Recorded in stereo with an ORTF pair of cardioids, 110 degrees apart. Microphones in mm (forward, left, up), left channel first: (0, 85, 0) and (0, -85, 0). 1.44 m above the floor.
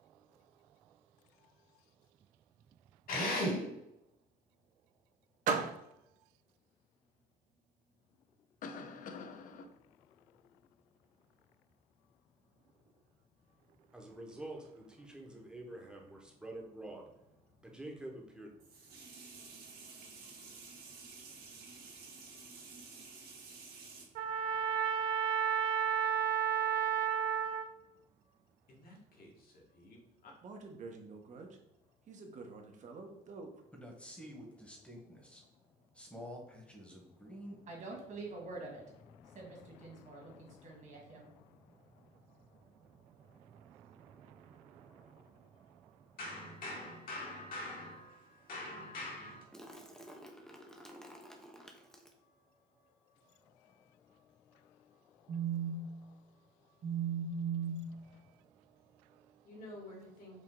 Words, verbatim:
As a result, the teachings of Abraham were spread abroad, and Jacob appeared In that case, said he, Martin bears you no grudge. He's a good-hearted fellow, though. But not see with distinctness. Small patches of green. I don't believe a word of it, said Mister Dinsmore, looking sternly at him. You know where to think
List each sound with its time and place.
3.1 s a drill: 60° left, 2.5 m
5.5 s a door slam: 55° right, 0.6 m
8.6 s a cough: 55° left, 0.6 m
13.9 s a man speaking: 5° right, 1.1 m
18.6 s a running tap: 70° right, 1.5 m
24.1 s a trumpet: 65° right, 0.6 m
28.7 s a man speaking: 60° left, 1.6 m
30.4 s a man speaking: 45° right, 1.0 m
33.7 s a man speaking: 5° left, 1.3 m
37.7 s a woman speaking: 45° right, 1.8 m
46.2 s hammering: 55° left, 1.6 m
49.5 s a splash: 5° left, 0.7 m
55.3 s a phone buzzing: 45° right, 1.8 m
59.4 s a woman speaking: 70° left, 2.5 m